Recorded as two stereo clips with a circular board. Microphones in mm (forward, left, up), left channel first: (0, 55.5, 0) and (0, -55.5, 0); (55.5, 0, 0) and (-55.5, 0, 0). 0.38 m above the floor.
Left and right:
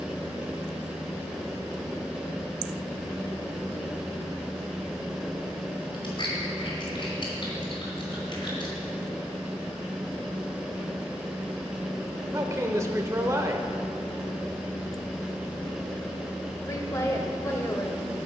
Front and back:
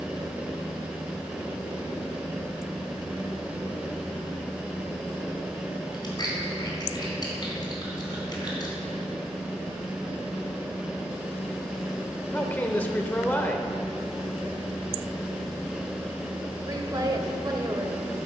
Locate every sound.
5.9 s chewing: 50° left, 3 m
12.3 s a man speaking: 60° right, 0.9 m
16.7 s a woman speaking: 145° left, 1.1 m